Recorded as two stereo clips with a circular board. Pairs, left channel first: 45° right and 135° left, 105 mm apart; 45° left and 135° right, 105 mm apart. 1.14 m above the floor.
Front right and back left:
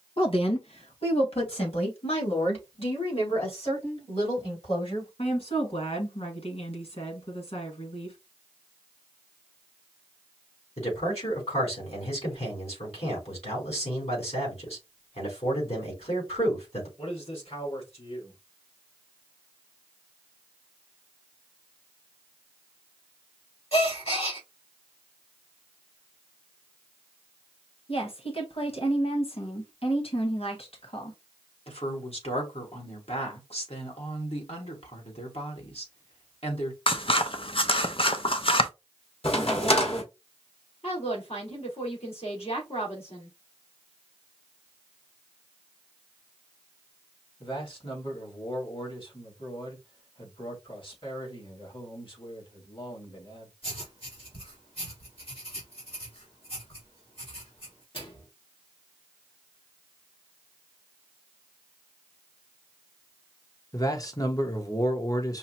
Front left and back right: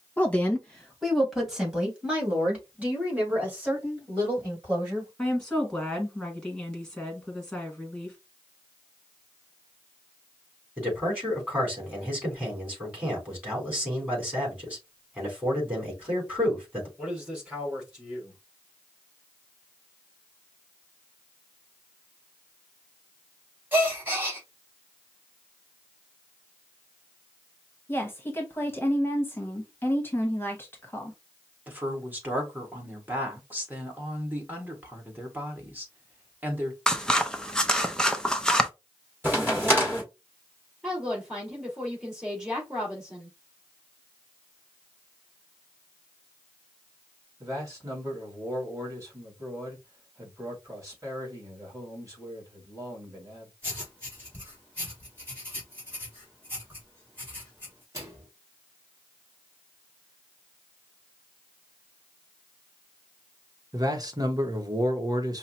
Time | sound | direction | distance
0.2 | a woman speaking | 25° right | 1.3 m
5.2 | a woman speaking | 40° right | 1.7 m
10.8 | a man speaking | 60° right | 3.5 m
17.0 | a man speaking | 60° right | 4 m
23.7 | a gasp | 65° right | 3 m
27.9 | a woman speaking | 25° right | 1.1 m
31.7 | a woman speaking | 65° right | 1.7 m
36.9 | scissors | 40° right | 0.5 m
39.2 | a crack | 70° right | 2 m
40.8 | a woman speaking | 55° right | 3.5 m
47.4 | a man speaking | 80° right | 2 m
53.6 | writing | 70° right | 3 m
57.9 | a microwave | 80° right | 1.8 m
63.7 | a man speaking | 90° right | 0.9 m